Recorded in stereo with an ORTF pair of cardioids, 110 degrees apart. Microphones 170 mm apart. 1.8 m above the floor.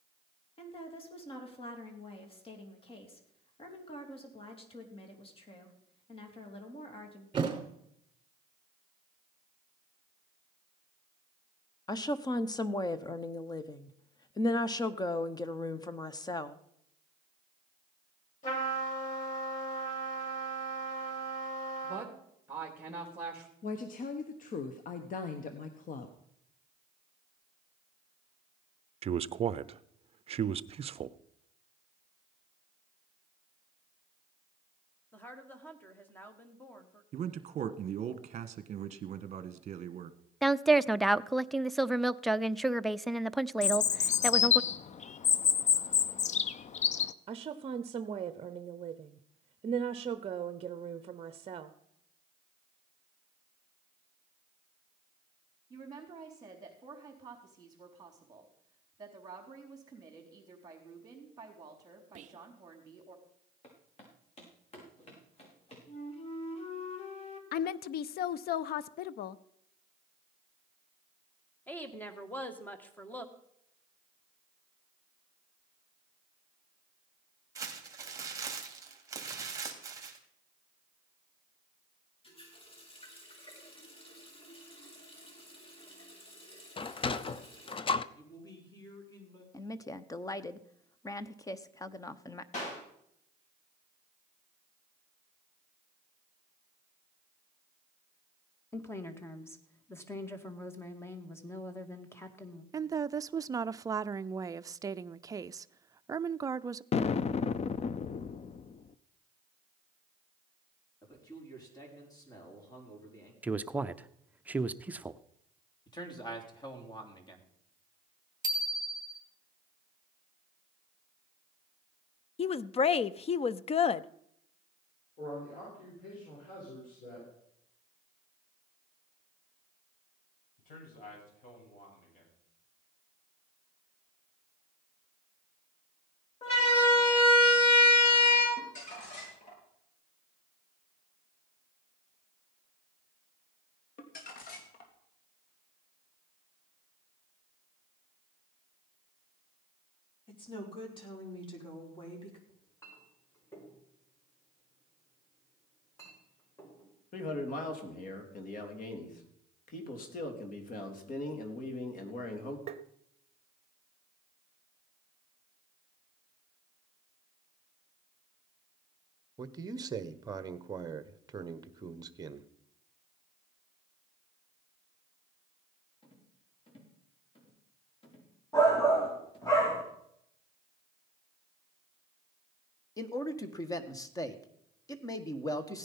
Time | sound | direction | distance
0.6 | a woman speaking | 35° left | 3.5 m
7.3 | a thud | 30° right | 3.5 m
11.9 | a woman speaking | 25° left | 1.1 m
18.4 | a trumpet | 50° left | 9.5 m
21.8 | a woman speaking | 10° right | 3 m
23.6 | a woman speaking | 55° left | 1.3 m
29.0 | a man speaking | 35° right | 0.7 m
35.1 | a woman speaking | 10° left | 1.8 m
37.1 | a man speaking | 45° right | 1.5 m
40.4 | a woman speaking | straight ahead | 0.5 m
43.6 | a bird | 45° left | 0.6 m
47.3 | a woman speaking | 35° right | 0.8 m
55.7 | a woman speaking | 20° right | 4 m
62.1 | whispering | 45° right | 0.6 m
63.6 | footsteps | 40° left | 6 m
65.9 | a flute | 40° left | 2.5 m
67.5 | a woman speaking | 65° left | 0.6 m
71.7 | a woman speaking | 10° left | 2 m
77.5 | crumpling | 20° right | 3.5 m
82.2 | a running tap | 35° left | 7.5 m
86.8 | a sliding door | 30° left | 0.7 m
88.1 | a man speaking | 25° left | 7 m
89.5 | a woman speaking | 20° left | 1.0 m
92.5 | a clap | 45° left | 8.5 m
98.7 | a woman speaking | 15° left | 2 m
102.7 | a woman speaking | 20° right | 0.5 m
106.9 | an explosion | 40° left | 0.6 m
111.0 | a man speaking | 25° left | 6 m
113.4 | a man speaking | 10° right | 0.6 m
115.9 | a man speaking | 25° left | 3.5 m
118.4 | a bicycle bell | 20° right | 3 m
122.4 | a woman speaking | 35° left | 0.6 m
125.2 | a man speaking | 55° left | 7 m
130.6 | a man speaking | 50° left | 9.5 m
136.4 | a siren | 40° left | 9.5 m
138.6 | crumpling | 45° left | 9.5 m
144.0 | crumpling | 60° left | 2.5 m
150.3 | a woman speaking | 30° left | 5 m
152.5 | a clink | 20° left | 5 m
157.1 | a man speaking | 55° left | 3.5 m
162.7 | tapping | 40° right | 1.0 m
169.4 | a man speaking | 20° right | 1.3 m
176.0 | a rattle | 35° left | 4 m
178.5 | a shout | 20° left | 3 m
183.0 | a man speaking | 20° left | 1.8 m